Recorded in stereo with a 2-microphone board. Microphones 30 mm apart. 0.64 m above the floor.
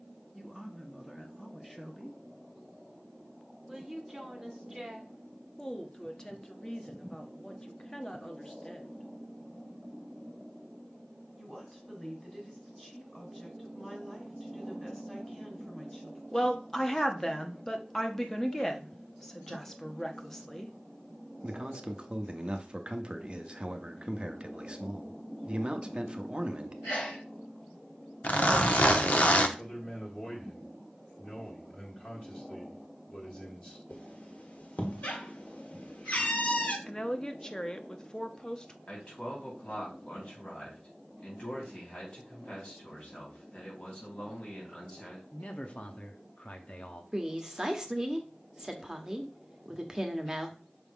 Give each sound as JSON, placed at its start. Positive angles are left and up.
{"t": 0.3, "sound": "a man speaking", "side_deg": 5, "distance_m": 1.2}
{"t": 3.7, "sound": "a woman speaking", "side_deg": -10, "distance_m": 1.7}
{"t": 5.6, "sound": "a woman speaking", "side_deg": 20, "distance_m": 0.9}
{"t": 11.4, "sound": "a woman speaking", "side_deg": 10, "distance_m": 2.5}
{"t": 16.3, "sound": "a woman speaking", "side_deg": 10, "distance_m": 0.8}
{"t": 21.4, "sound": "a man speaking", "side_deg": -35, "distance_m": 0.7}
{"t": 26.9, "sound": "a sneeze", "side_deg": 55, "distance_m": 3.0}
{"t": 28.2, "sound": "a zipper", "side_deg": 55, "distance_m": 0.8}
{"t": 29.6, "sound": "a man speaking", "side_deg": 35, "distance_m": 1.5}
{"t": 33.9, "sound": "a squeak", "side_deg": 55, "distance_m": 1.4}
{"t": 36.9, "sound": "a woman speaking", "side_deg": 25, "distance_m": 0.6}
{"t": 38.9, "sound": "a man speaking", "side_deg": 40, "distance_m": 4.0}
{"t": 45.3, "sound": "a man speaking", "side_deg": 45, "distance_m": 0.8}
{"t": 47.1, "sound": "a woman speaking", "side_deg": -20, "distance_m": 1.1}